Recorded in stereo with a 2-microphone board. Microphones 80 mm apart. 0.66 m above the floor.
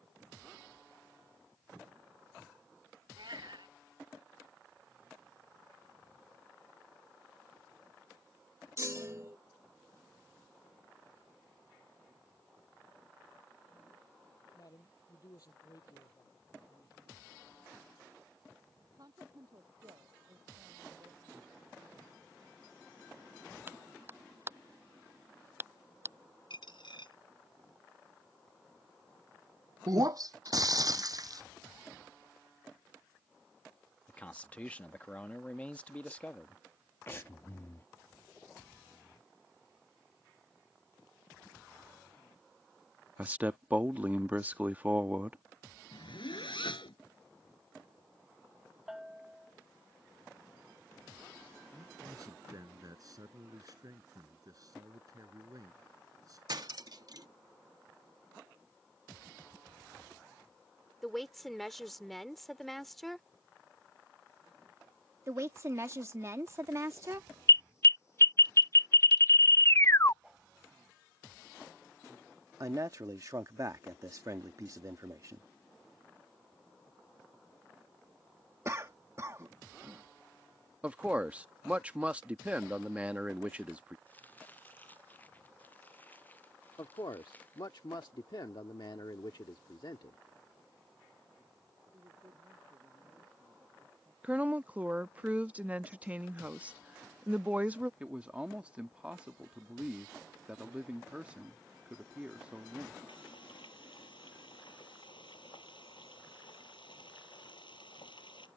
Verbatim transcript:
Whoops. The constitution of the corona remains to be discovered. I step boldly and briskly forward. What was it then that suddenly strengthened this solitary link? The weights and measures men, said the master. The weights and measures men, said the master. I naturally shrunk back at this friendly piece of information. Of course, much must depend on the manner in which it is pre- Of course, much must depend on the manner in which it is presented. Colonel McClure proved an entertaining host, and the boys were... It was almost impossible to believe that a living person could appear so limp.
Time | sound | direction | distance
3.2 | a cat meowing | 70° right (ahead or behind) | ?
8.8 | a clunk | 35° right (ahead or behind) | ?
14.6 | a man speaking | 50° left (ahead or behind) | ?
18.9 | a woman speaking | 50° right (ahead or behind) | ?
23.7 | a clap | 25° right (ahead or behind) | ?
26.5 | a dropped coin | 70° left (ahead or behind) | ?
29.9 | breaking glass | 50° right (ahead or behind) | ?
34.1 | a man speaking | 15° left (ahead or behind) | ?
37.1 | breathing | 30° left (ahead or behind) | ?
43.2 | a man speaking | 20° right (ahead or behind) | ?
45.9 | a zipper | 85° left | ?
48.9 | a bell | 5° right (ahead or behind) | ?
51.7 | a man speaking | 50° right (ahead or behind) | ?
56.5 | cutlery clinking | 55° right (ahead or behind) | ?
61.0 | a woman speaking | centre (ahead or behind) | ?
65.3 | a woman speaking | 35° right (ahead or behind) | ?
67.5 | an alarm | 35° left (ahead or behind) | ?
70.2 | a whoosh | 5° right (ahead or behind) | ?
72.6 | a man speaking | 45° right (ahead or behind) | ?
78.7 | a cough | 35° right (ahead or behind) | ?
80.8 | a man speaking | 15° right (ahead or behind) | ?
84.1 | chopping | 20° left (ahead or behind) | ?
86.8 | a man speaking | 65° left (ahead or behind) | ?
91.9 | a man speaking | 45° right (ahead or behind) | ?
94.2 | a woman speaking | 20° right (ahead or behind) | ?
98.0 | a man speaking | 15° right (ahead or behind) | ?
103.1 | frying | 75° left (ahead or behind) | ?